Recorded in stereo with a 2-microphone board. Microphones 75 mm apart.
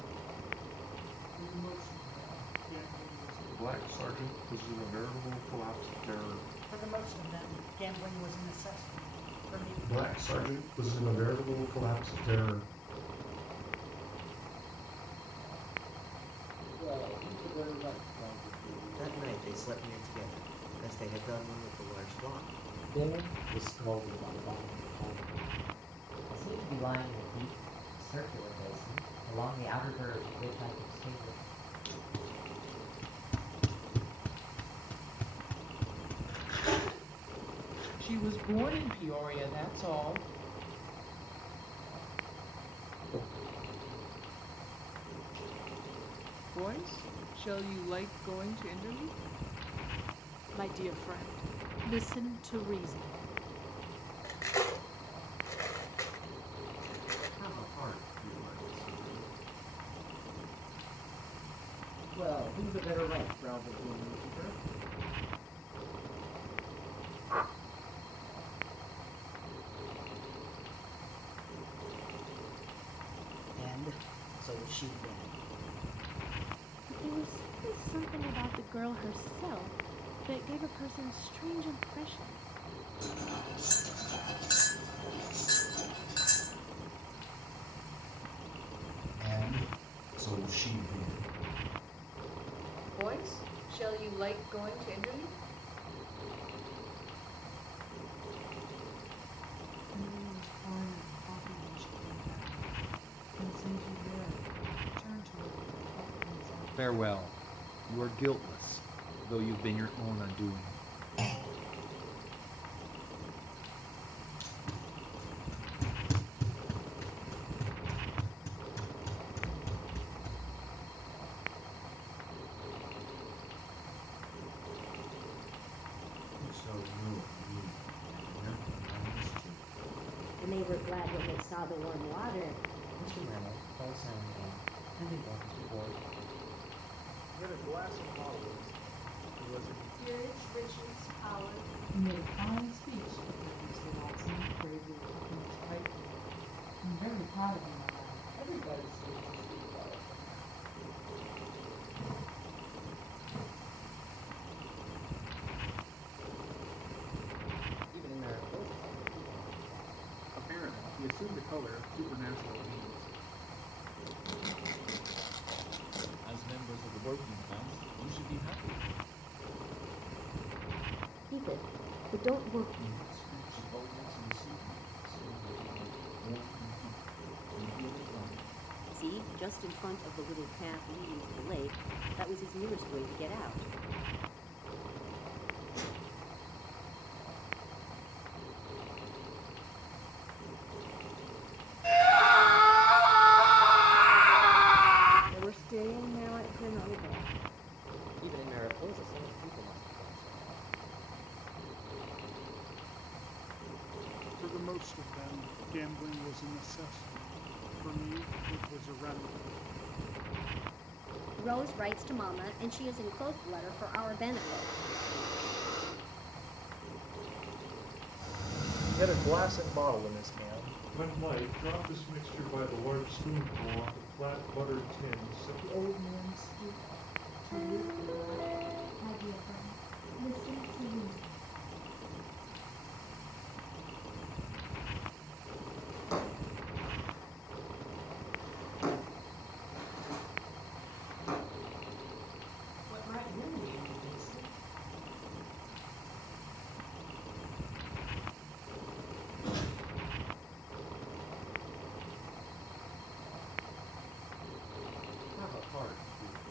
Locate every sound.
1.4 s a man speaking: 80° left, 5.5 m
3.5 s a man speaking: 25° left (ahead or behind), 3 m
6.7 s a man speaking: 20° left (ahead or behind), 3 m
9.8 s a man speaking: 45° left (ahead or behind), 6.5 m
16.8 s a man speaking: 85° left, 8 m
19.0 s a man speaking: centre (ahead or behind), 2.5 m
22.9 s a man speaking: 80° left, 9 m
26.3 s a man speaking: 40° left (ahead or behind), 2.5 m
31.9 s tape being pulled: 20° left (ahead or behind), 1.1 m
36.3 s cutlery clinking: 55° left (ahead or behind), 4 m
38.0 s a woman speaking: 20° left (ahead or behind), 2.5 m
43.1 s a finger snap: 60° left (ahead or behind), 5 m
46.5 s a woman speaking: 15° left (ahead or behind), 0.8 m
50.5 s a woman speaking: 5° right (ahead or behind), 0.8 m
54.2 s cutlery clinking: 45° left (ahead or behind), 1.2 m
57.4 s a man speaking: 60° left (ahead or behind), 5.5 m
62.2 s a man speaking: 25° left (ahead or behind), 4 m
67.3 s a whoosh: 25° right (ahead or behind), 0.8 m
73.6 s a man speaking: 20° left (ahead or behind), 1.8 m
76.9 s a woman speaking: 15° right (ahead or behind), 0.8 m
83.0 s cutlery clinking: 75° left (ahead or behind), 4.5 m
89.2 s a man speaking: 35° right (ahead or behind), 3.5 m
93.0 s a woman speaking: 10° right (ahead or behind), 2.5 m
99.9 s a woman speaking: 5° left (ahead or behind), 3 m
106.8 s a man speaking: 20° left (ahead or behind), 0.7 m
111.2 s a clunk: 5° left (ahead or behind), 1.6 m
114.4 s tape being pulled: 35° left (ahead or behind), 3.5 m
119.4 s an explosion: 25° left (ahead or behind), 1.8 m
126.4 s a man speaking: 60° left (ahead or behind), 8.5 m
130.4 s a woman speaking: 30° left (ahead or behind), 1.3 m
133.0 s a man speaking: 15° right (ahead or behind), 2.5 m
137.3 s a man speaking: 35° right (ahead or behind), 1.7 m
140.0 s a woman speaking: 75° left (ahead or behind), 7 m
141.9 s a woman speaking: 80° left, 4 m
148.4 s a woman speaking: 75° left (ahead or behind), 9.5 m
151.9 s a crack: 35° left (ahead or behind), 4 m
157.9 s a man speaking: 40° right (ahead or behind), 1.5 m
160.3 s a man speaking: 30° right (ahead or behind), 1.5 m
164.1 s tearing paper: 60° left (ahead or behind), 0.7 m
166.2 s a man speaking: 15° right (ahead or behind), 2 m
171.3 s a woman speaking: 50° right (ahead or behind), 1.4 m
172.8 s a man speaking: 55° left (ahead or behind), 8 m
178.9 s a woman speaking: 25° left (ahead or behind), 0.8 m
185.7 s a whoosh: 60° left (ahead or behind), 5.5 m
191.8 s a scream: 30° left (ahead or behind), 3.5 m
195.3 s a woman speaking: 10° left (ahead or behind), 0.8 m
198.2 s a man speaking: 50° right (ahead or behind), 1.1 m
204.4 s a man speaking: 5° left (ahead or behind), 0.8 m
211.4 s a woman speaking: 10° right (ahead or behind), 0.9 m
214.3 s breathing: 60° left (ahead or behind), 3.5 m
218.9 s a man speaking: 55° right (ahead or behind), 1.5 m
220.9 s a man speaking: 80° left, 8 m
225.6 s a woman speaking: 70° left (ahead or behind), 5.5 m
227.5 s a piano: 15° right (ahead or behind), 2.0 m
229.0 s a woman speaking: 35° left (ahead or behind), 4.5 m
235.9 s a drawer: 50° left (ahead or behind), 5.5 m
242.9 s a woman speaking: 35° left (ahead or behind), 6 m
249.4 s a whoosh: 85° left, 5 m
255.4 s a man speaking: 75° left (ahead or behind), 9.5 m